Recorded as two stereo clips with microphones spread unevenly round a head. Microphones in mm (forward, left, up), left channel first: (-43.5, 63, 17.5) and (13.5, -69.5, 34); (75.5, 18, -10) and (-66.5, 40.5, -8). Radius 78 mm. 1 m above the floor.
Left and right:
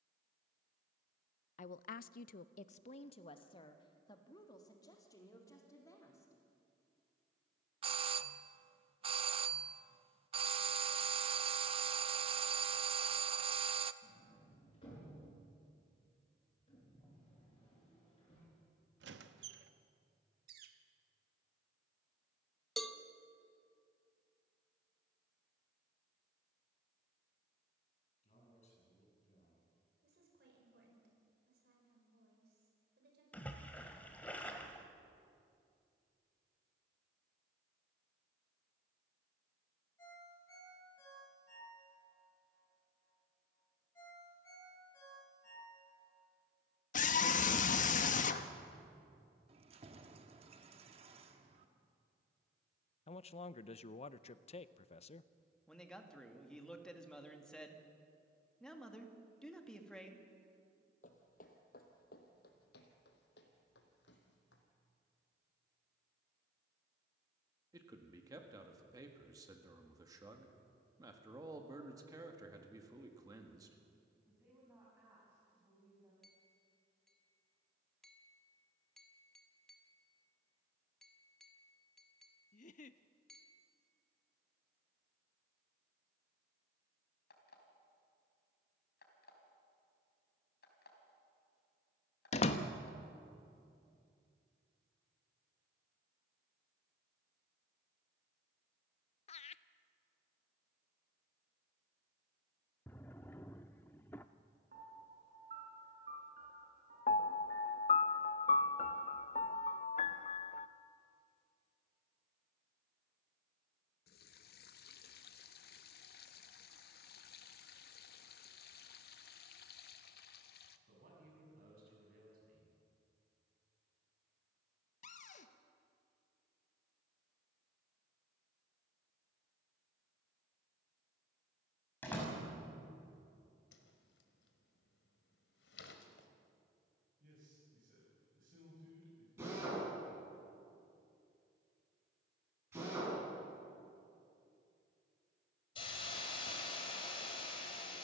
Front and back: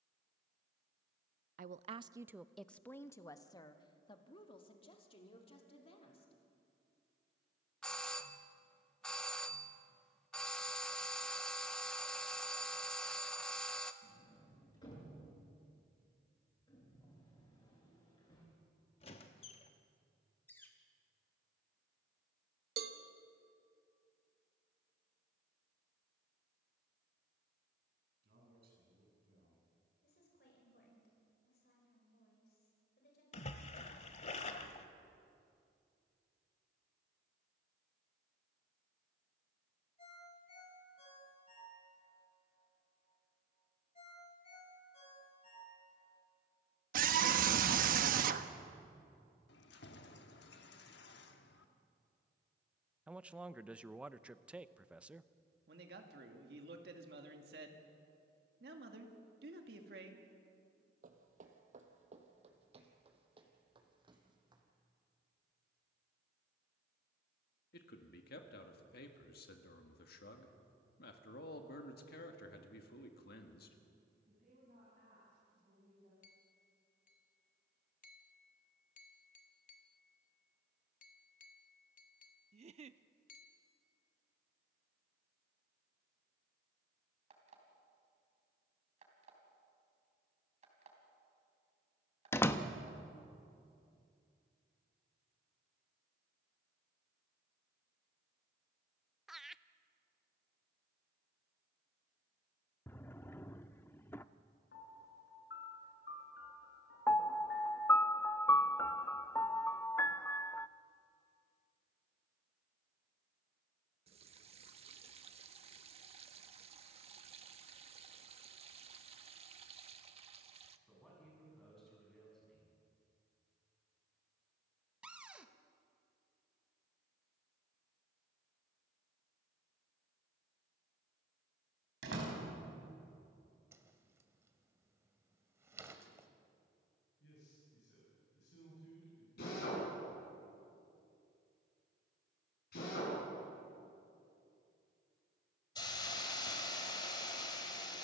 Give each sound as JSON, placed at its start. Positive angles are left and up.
{"t": 1.6, "sound": "a woman speaking", "azimuth_deg": 145, "distance_m": 0.5}
{"t": 7.8, "sound": "a doorbell", "azimuth_deg": -90, "distance_m": 0.6}
{"t": 14.0, "sound": "a sliding door", "azimuth_deg": 55, "distance_m": 7.5}
{"t": 19.0, "sound": "a squeak", "azimuth_deg": -65, "distance_m": 1.0}
{"t": 20.5, "sound": "a bird", "azimuth_deg": -85, "distance_m": 1.3}
{"t": 22.8, "sound": "a cowbell", "azimuth_deg": -160, "distance_m": 1.3}
{"t": 28.2, "sound": "a man speaking", "azimuth_deg": 155, "distance_m": 9.0}
{"t": 30.0, "sound": "a woman speaking", "azimuth_deg": -45, "distance_m": 5.0}
{"t": 33.3, "sound": "a splash", "azimuth_deg": 30, "distance_m": 1.4}
{"t": 40.0, "sound": "a ringtone", "azimuth_deg": 40, "distance_m": 9.5}
{"t": 46.9, "sound": "a scream", "azimuth_deg": 145, "distance_m": 1.2}
{"t": 49.5, "sound": "keys jangling", "azimuth_deg": -15, "distance_m": 1.2}
{"t": 53.1, "sound": "a man speaking", "azimuth_deg": 90, "distance_m": 0.6}
{"t": 55.7, "sound": "a man speaking", "azimuth_deg": -165, "distance_m": 2.0}
{"t": 61.0, "sound": "footsteps", "azimuth_deg": 150, "distance_m": 2.0}
{"t": 67.7, "sound": "a man speaking", "azimuth_deg": 0, "distance_m": 1.7}
{"t": 74.2, "sound": "a woman speaking", "azimuth_deg": -140, "distance_m": 6.0}
{"t": 76.2, "sound": "a clink", "azimuth_deg": 25, "distance_m": 1.3}
{"t": 82.5, "sound": "a giggle", "azimuth_deg": 145, "distance_m": 0.6}
{"t": 87.3, "sound": "an alarm clock", "azimuth_deg": 130, "distance_m": 4.0}
{"t": 92.3, "sound": "a door slam", "azimuth_deg": 65, "distance_m": 1.0}
{"t": 99.3, "sound": "laughter", "azimuth_deg": 85, "distance_m": 0.5}
{"t": 102.9, "sound": "a drawer", "azimuth_deg": 40, "distance_m": 0.5}
{"t": 104.7, "sound": "a piano", "azimuth_deg": -25, "distance_m": 3.5}
{"t": 107.1, "sound": "a piano", "azimuth_deg": 65, "distance_m": 0.5}
{"t": 114.1, "sound": "a running tap", "azimuth_deg": 125, "distance_m": 1.0}
{"t": 120.9, "sound": "a man speaking", "azimuth_deg": -95, "distance_m": 7.5}
{"t": 125.0, "sound": "a cupboard door", "azimuth_deg": 90, "distance_m": 1.0}
{"t": 132.0, "sound": "a door slam", "azimuth_deg": -170, "distance_m": 5.5}
{"t": 133.7, "sound": "a whoosh", "azimuth_deg": 100, "distance_m": 1.8}
{"t": 137.2, "sound": "a man speaking", "azimuth_deg": -30, "distance_m": 6.5}
{"t": 139.4, "sound": "a drill", "azimuth_deg": 5, "distance_m": 9.0}
{"t": 145.8, "sound": "a hiss", "azimuth_deg": 50, "distance_m": 2.5}